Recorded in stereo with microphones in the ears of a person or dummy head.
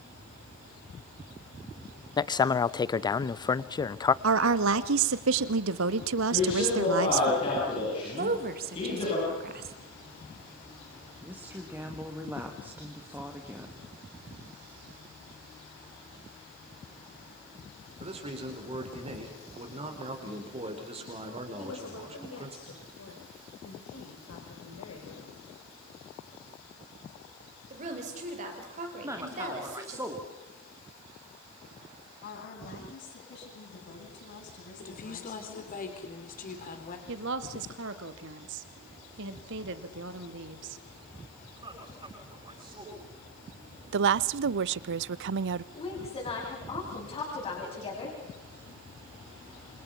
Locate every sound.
2.2 s a man speaking: 20° left (ahead or behind), 0.7 m
4.2 s a woman speaking: 80° right, 1.3 m
6.3 s a man speaking: 35° left (ahead or behind), 10 m
8.2 s a woman speaking: 50° right (ahead or behind), 1.8 m
11.2 s a woman speaking: 15° right (ahead or behind), 1.9 m
18.0 s a man speaking: 35° right (ahead or behind), 5 m
21.6 s a woman speaking: 85° left, 5 m
27.7 s a woman speaking: 35° right (ahead or behind), 5.5 m
29.0 s a man speaking: 20° right (ahead or behind), 2 m
32.2 s a woman speaking: 60° left (ahead or behind), 8.5 m
34.8 s a woman speaking: 45° left (ahead or behind), 4 m
37.1 s a woman speaking: 60° right (ahead or behind), 2 m
41.6 s a man speaking: 35° right (ahead or behind), 10 m
43.9 s a woman speaking: 70° right (ahead or behind), 0.6 m
45.7 s a woman speaking: 30° left (ahead or behind), 6 m